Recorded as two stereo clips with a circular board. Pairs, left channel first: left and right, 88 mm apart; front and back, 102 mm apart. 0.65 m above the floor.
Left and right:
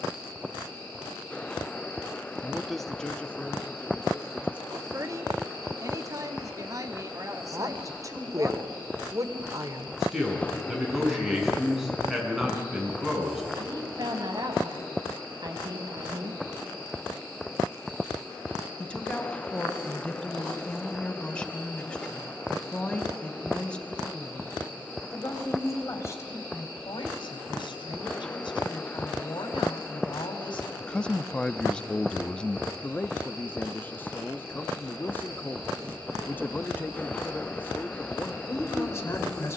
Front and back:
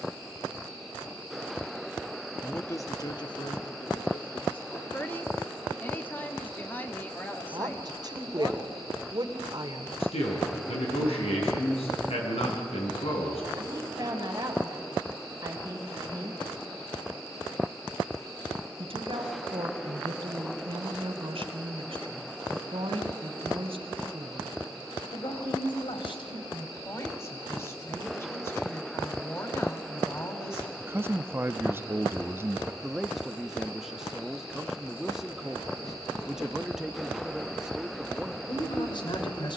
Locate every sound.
2.4 s a man speaking: 30° right, 0.8 m; by 4.6 s 25° left, 2 m
4.7 s a woman speaking: 65° right, 1.6 m
7.5 s a woman speaking: 135° right, 2 m
10.0 s a man speaking: 5° right, 5.5 m
13.6 s a woman speaking: 115° right, 2.5 m
18.8 s a woman speaking: 165° left, 3 m
25.1 s a woman speaking: 35° left, 3.5 m
26.5 s a woman speaking: 60° left, 3.5 m
30.8 s a man speaking: 155° left, 0.5 m
32.8 s a man speaking: 100° left, 0.6 m
38.5 s a man speaking: 35° left, 3 m